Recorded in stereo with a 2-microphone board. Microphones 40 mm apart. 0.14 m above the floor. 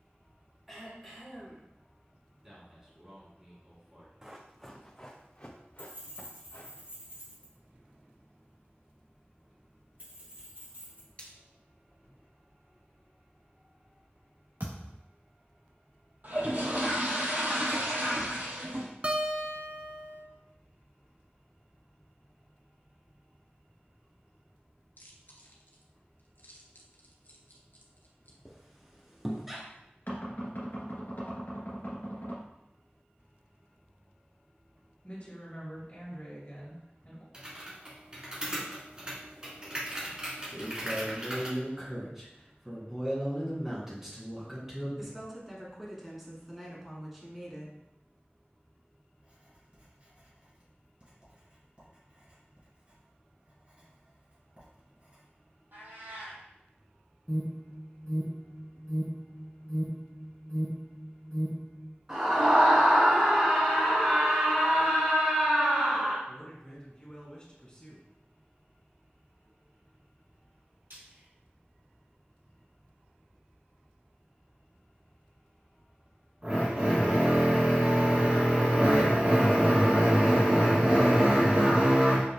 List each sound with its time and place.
0.7 s throat clearing: 5° right (ahead or behind), 1.6 m
2.4 s a man speaking: 15° right (ahead or behind), 1.7 m
4.2 s running footsteps: 15° right (ahead or behind), 0.7 m; by 6.7 s 50° left (ahead or behind), 1.5 m
5.8 s keys jangling: 55° right (ahead or behind), 1.9 m
11.2 s frying: 30° left (ahead or behind), 0.6 m
14.6 s a thud: 85° right, 2.5 m
16.2 s a toilet flushing: 50° right (ahead or behind), 1.0 m
19.0 s a guitar: 30° right (ahead or behind), 0.6 m
25.0 s chewing: 60° left (ahead or behind), 0.9 m
28.4 s a squeak: 5° right (ahead or behind), 0.9 m
30.1 s knocking: 55° left (ahead or behind), 1.2 m
35.0 s a woman speaking: 30° left (ahead or behind), 2 m
37.3 s typing on a keyboard: 25° right (ahead or behind), 1.4 m
40.5 s a man speaking: 10° right (ahead or behind), 1.5 m
45.0 s a woman speaking: 5° right (ahead or behind), 1.3 m
49.2 s writing: 35° right (ahead or behind), 2 m
55.7 s a cat meowing: 60° right (ahead or behind), 2 m
57.3 s an alarm: 30° left (ahead or behind), 0.9 m
62.1 s a scream: 20° right (ahead or behind), 1.2 m
66.3 s a man speaking: 20° left (ahead or behind), 1.2 m
70.9 s frying: 75° right (ahead or behind), 1.6 m
76.4 s a drill: 30° right (ahead or behind), 1.9 m